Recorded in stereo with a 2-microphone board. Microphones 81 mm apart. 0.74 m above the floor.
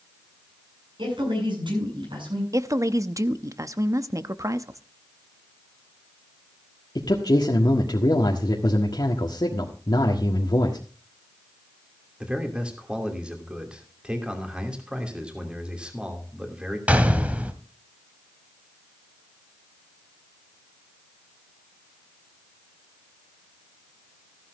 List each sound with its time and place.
1.0 s a woman speaking: 85° right, 8 m
2.5 s a woman speaking: 40° right (ahead or behind), 0.8 m
7.0 s a man speaking: 60° left (ahead or behind), 1.6 m
12.2 s a man speaking: 10° right (ahead or behind), 2.5 m
16.9 s a gunshot: 15° right (ahead or behind), 1.4 m